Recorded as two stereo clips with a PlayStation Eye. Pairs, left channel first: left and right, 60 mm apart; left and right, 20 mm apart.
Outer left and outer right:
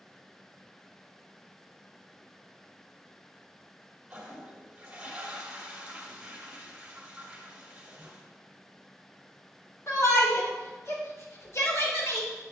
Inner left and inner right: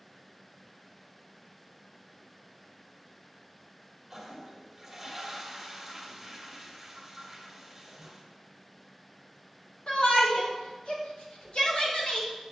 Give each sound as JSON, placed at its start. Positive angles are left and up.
{"t": 4.1, "sound": "a toilet flushing", "side_deg": -15, "distance_m": 2.5}
{"t": 9.9, "sound": "a shout", "side_deg": 55, "distance_m": 2.5}